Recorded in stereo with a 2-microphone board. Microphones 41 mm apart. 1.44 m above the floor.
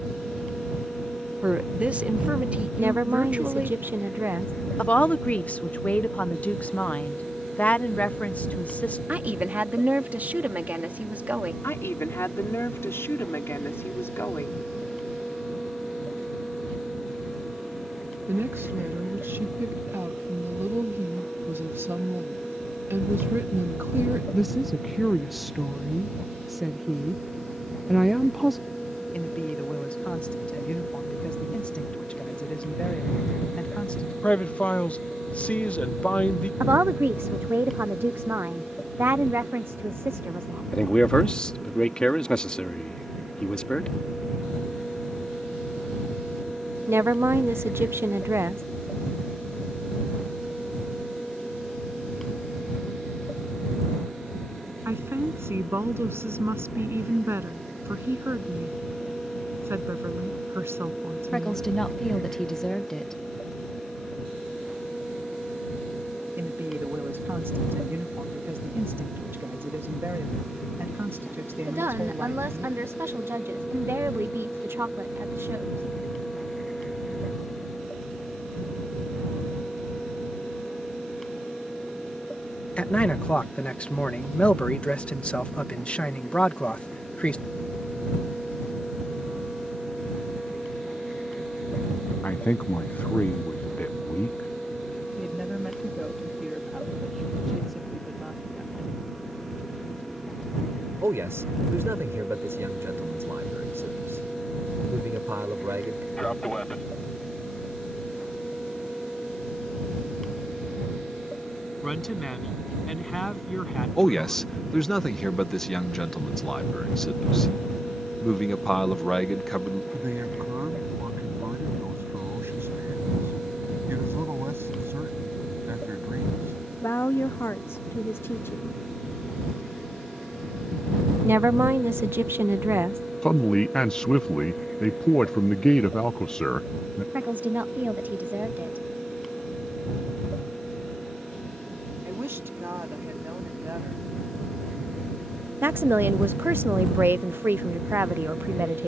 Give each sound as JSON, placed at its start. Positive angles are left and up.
{"t": 1.4, "sound": "a woman speaking", "side_deg": -35}
{"t": 2.8, "sound": "a woman speaking", "side_deg": -60}
{"t": 4.8, "sound": "a woman speaking", "side_deg": 40}
{"t": 9.1, "sound": "a woman speaking", "side_deg": -45}
{"t": 11.6, "sound": "a woman speaking", "side_deg": 90}
{"t": 18.3, "sound": "a woman speaking", "side_deg": -75}
{"t": 24.3, "sound": "a woman speaking", "side_deg": 0}
{"t": 29.1, "sound": "a man speaking", "side_deg": 25}
{"t": 34.2, "sound": "a man speaking", "side_deg": 30}
{"t": 36.6, "sound": "a woman speaking", "side_deg": -70}
{"t": 40.7, "sound": "a man speaking", "side_deg": 25}
{"t": 46.9, "sound": "a woman speaking", "side_deg": -85}
{"t": 54.9, "sound": "a woman speaking", "side_deg": -85}
{"t": 61.3, "sound": "a woman speaking", "side_deg": 10}
{"t": 66.4, "sound": "a man speaking", "side_deg": -70}
{"t": 71.7, "sound": "a woman speaking", "side_deg": -85}
{"t": 82.8, "sound": "a man speaking", "side_deg": 30}
{"t": 92.2, "sound": "a man speaking", "side_deg": 45}
{"t": 95.2, "sound": "a woman speaking", "side_deg": 0}
{"t": 101.0, "sound": "a man speaking", "side_deg": -85}
{"t": 106.2, "sound": "a man speaking", "side_deg": 15}
{"t": 111.8, "sound": "a woman speaking", "side_deg": 10}
{"t": 114.0, "sound": "a man speaking", "side_deg": 10}
{"t": 119.9, "sound": "a man speaking", "side_deg": -75}
{"t": 126.8, "sound": "a woman speaking", "side_deg": 70}
{"t": 131.2, "sound": "a woman speaking", "side_deg": -75}
{"t": 133.2, "sound": "a man speaking", "side_deg": 20}
{"t": 137.1, "sound": "a woman speaking", "side_deg": -45}
{"t": 142.1, "sound": "a woman speaking", "side_deg": -80}
{"t": 145.6, "sound": "a woman speaking", "side_deg": -65}